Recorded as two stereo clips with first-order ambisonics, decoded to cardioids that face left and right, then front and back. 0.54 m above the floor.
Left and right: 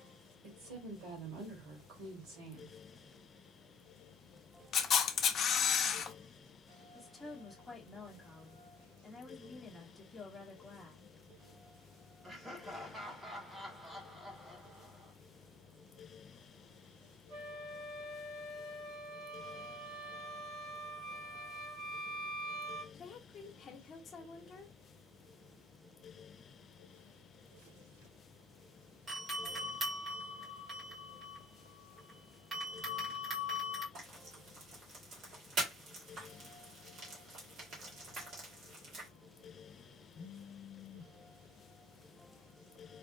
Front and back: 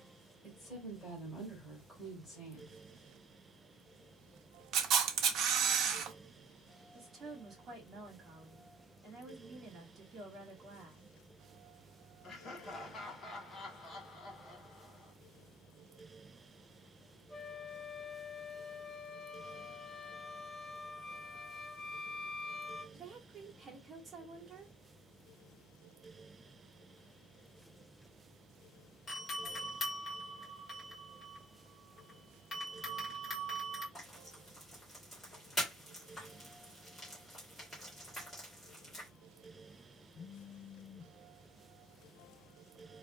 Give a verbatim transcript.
It's seven fathom under her, clean sand. His tone was quite melancholy, and I was mean enough to feel rather glad. Do they have green petticoats, I wonder?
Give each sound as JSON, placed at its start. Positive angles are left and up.
{"t": 0.4, "sound": "a woman speaking", "azimuth_deg": -85, "distance_m": 2.0}
{"t": 4.7, "sound": "a camera shutter", "azimuth_deg": 145, "distance_m": 0.5}
{"t": 6.9, "sound": "a woman speaking", "azimuth_deg": 175, "distance_m": 1.4}
{"t": 12.2, "sound": "laughter", "azimuth_deg": -25, "distance_m": 0.8}
{"t": 17.3, "sound": "a flute", "azimuth_deg": -75, "distance_m": 1.8}
{"t": 22.9, "sound": "a woman speaking", "azimuth_deg": 130, "distance_m": 1.1}
{"t": 29.1, "sound": "a doorbell", "azimuth_deg": -35, "distance_m": 1.2}
{"t": 34.0, "sound": "frying", "azimuth_deg": -75, "distance_m": 1.5}
{"t": 40.1, "sound": "a phone buzzing", "azimuth_deg": 25, "distance_m": 0.7}